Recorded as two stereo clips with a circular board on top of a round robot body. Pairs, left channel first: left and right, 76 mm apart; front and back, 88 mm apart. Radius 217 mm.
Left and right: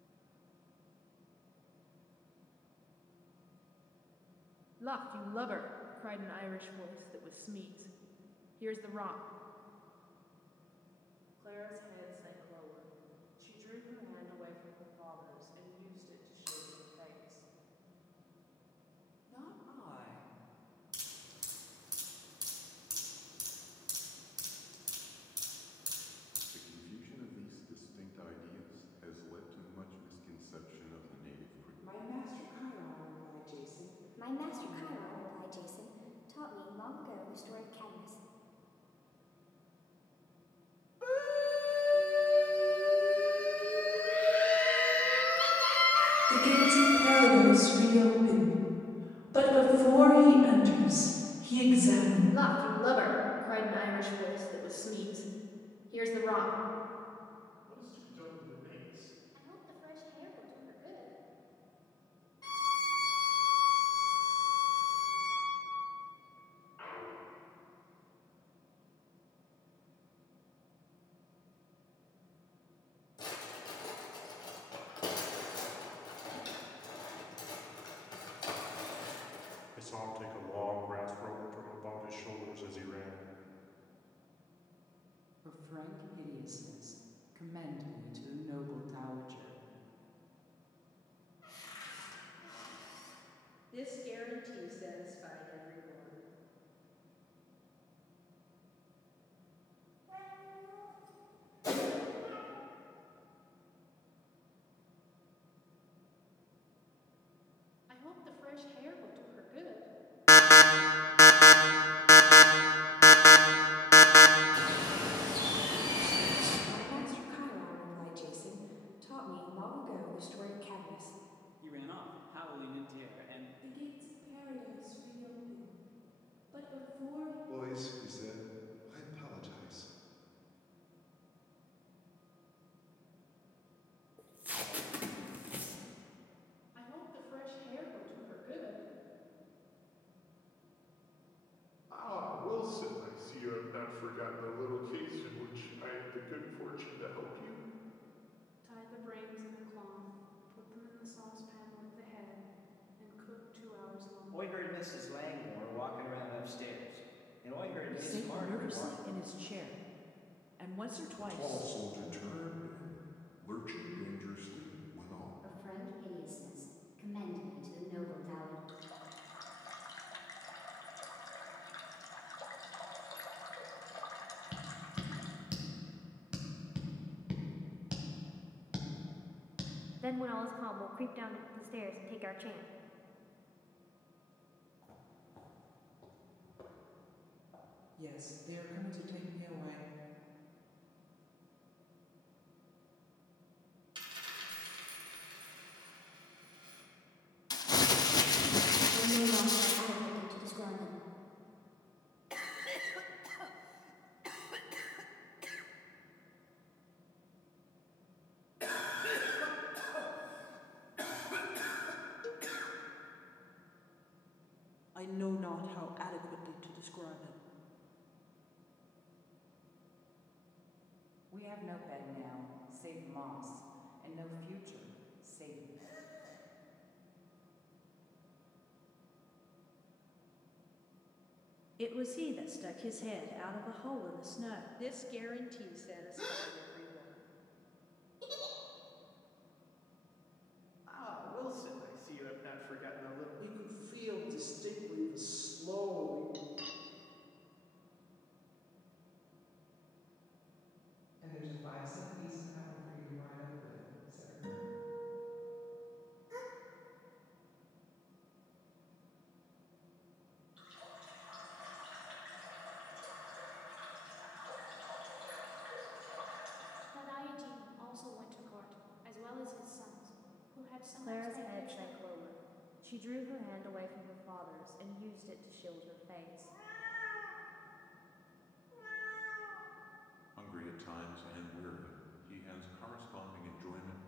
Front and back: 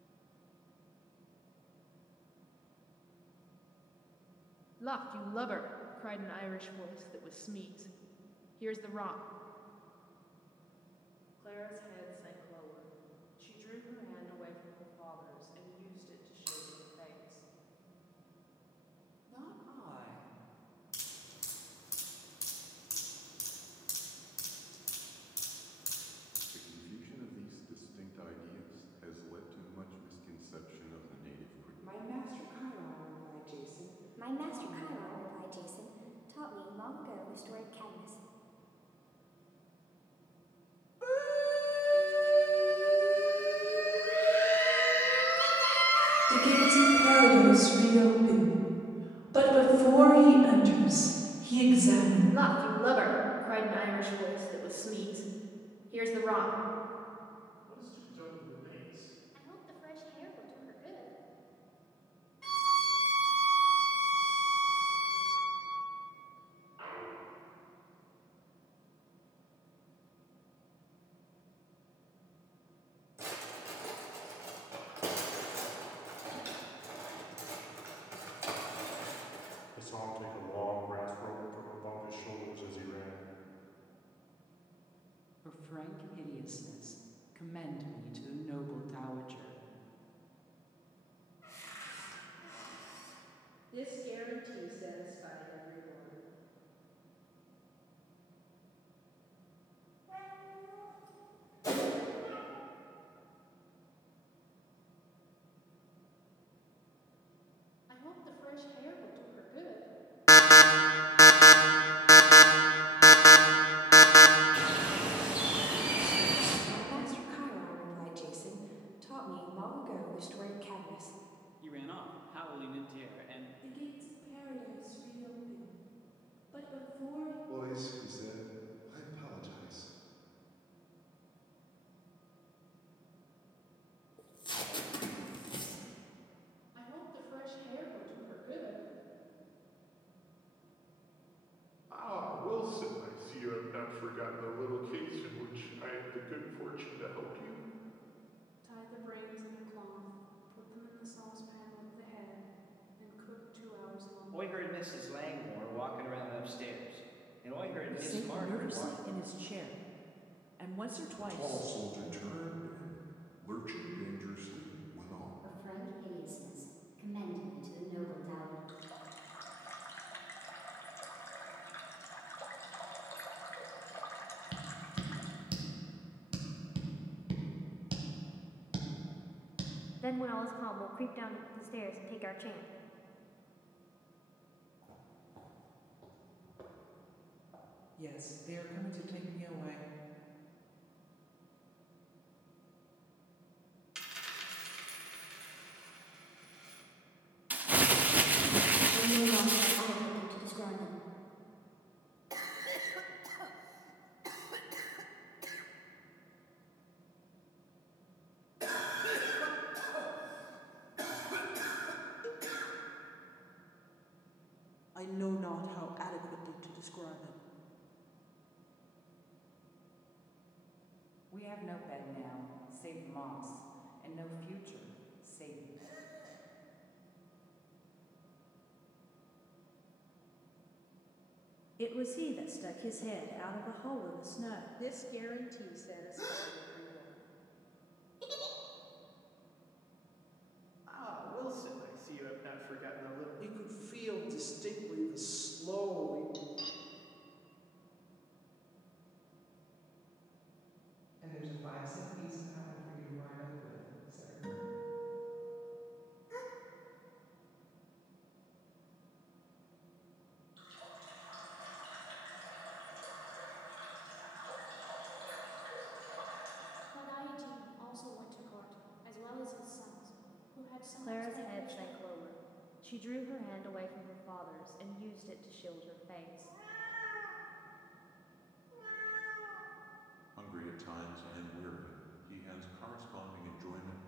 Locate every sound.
4.8 s a woman speaking: 65° right, 0.9 m
11.4 s a woman speaking: 65° right, 1.3 m
16.5 s chewing: 175° right, 0.8 m
19.3 s a woman speaking: 140° left, 1.6 m
20.9 s dripping: 55° right, 1.8 m
26.5 s a man speaking: 130° left, 1.6 m
31.8 s a woman speaking: 110° left, 1.5 m
34.2 s a woman speaking: 120° left, 1.4 m
41.0 s a scream: 40° left, 1.5 m
46.3 s a woman speaking: 140° left, 4 m
52.3 s a woman speaking: 115° left, 2 m
57.6 s a man speaking: 155° right, 3 m
59.3 s a woman speaking: 80° right, 2.5 m
62.4 s a violin: 85° left, 2 m
66.8 s a clunk: 155° left, 2.0 m
73.2 s a drawer: 120° left, 1.4 m
79.8 s a man speaking: 5° left, 2 m
85.4 s a woman speaking: 80° right, 1.5 m
91.4 s a cupboard door: 55° left, 1.4 m
93.7 s a woman speaking: 175° left, 1.4 m
100.1 s a cat meowing: 130° right, 2.5 m
101.6 s a whoosh: 50° left, 2 m
107.9 s a woman speaking: 10° right, 1.6 m
110.3 s an alarm: 45° left, 0.6 m
114.5 s a bird: 105° right, 1.8 m
116.7 s a woman speaking: 95° left, 2 m
121.6 s a man speaking: 115° right, 1.4 m
123.6 s a woman speaking: 75° right, 2 m
127.5 s a man speaking: 170° right, 1.8 m
134.2 s tape being pulled: 20° right, 1.1 m
136.8 s a woman speaking: 155° left, 3.5 m
141.9 s a man speaking: 110° left, 2 m
148.6 s a woman speaking: 160° right, 2.5 m
154.3 s a man speaking: 110° left, 1.8 m
157.9 s a woman speaking: 140° right, 1.0 m
161.2 s a man speaking: 135° left, 1.9 m
165.4 s a woman speaking: 170° left, 3 m
168.7 s a running tap: 60° left, 1.1 m
174.5 s tapping: 165° right, 1.1 m
180.0 s a woman speaking: 45° right, 1.1 m
184.8 s footsteps: 175° left, 1.8 m; by 187.7 s 115° left, 4.5 m
188.0 s a woman speaking: 115° right, 2 m
193.9 s a dropped coin: 95° right, 1.0 m
197.5 s crumpling: 110° left, 0.7 m
198.9 s a woman speaking: 65° right, 2.5 m
202.3 s a cough: 165° right, 1.0 m
208.6 s a cough: 150° left, 2.0 m
212.2 s a cowbell: 65° left, 0.6 m
214.9 s a woman speaking: 40° left, 1.1 m
221.3 s a woman speaking: 55° right, 1.7 m
225.8 s a squeak: 140° left, 0.8 m
231.8 s a woman speaking: 15° right, 1.0 m
234.8 s a woman speaking: 15° left, 1.0 m
236.2 s a gasp: 20° left, 0.9 m
238.2 s a giggle: 100° right, 2.5 m
240.9 s a man speaking: 130° left, 1.7 m
243.4 s a woman speaking: 90° right, 1.8 m
246.3 s cutlery clinking: 20° right, 1.0 m
251.2 s a woman speaking: 110° left, 2.5 m
254.4 s a guitar: 90° right, 2.5 m
256.3 s a gasp: 55° right, 2.0 m
260.6 s a running tap: 165° right, 3.5 m
266.9 s a woman speaking: 15° right, 1.6 m
271.0 s a woman speaking: 65° right, 0.8 m
276.4 s a cat meowing: 150° left, 1.1 m
280.4 s a man speaking: 145° left, 1.4 m